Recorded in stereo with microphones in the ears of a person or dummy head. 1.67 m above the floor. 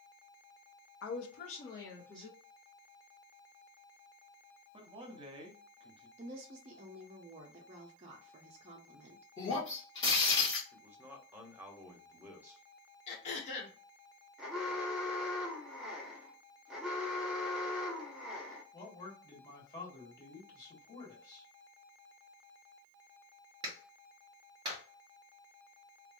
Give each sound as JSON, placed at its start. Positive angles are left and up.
{"t": 1.0, "sound": "a woman speaking", "side_deg": 70, "distance_m": 0.8}
{"t": 4.7, "sound": "a man speaking", "side_deg": -30, "distance_m": 0.7}
{"t": 6.2, "sound": "a woman speaking", "side_deg": -35, "distance_m": 0.5}
{"t": 9.4, "sound": "breaking glass", "side_deg": 25, "distance_m": 1.8}
{"t": 10.7, "sound": "a man speaking", "side_deg": -10, "distance_m": 0.8}
{"t": 13.1, "sound": "throat clearing", "side_deg": 35, "distance_m": 1.3}
{"t": 14.4, "sound": "an alarm", "side_deg": -5, "distance_m": 0.8}
{"t": 18.7, "sound": "a man speaking", "side_deg": 20, "distance_m": 1.9}
{"t": 23.6, "sound": "a clap", "side_deg": -30, "distance_m": 1.5}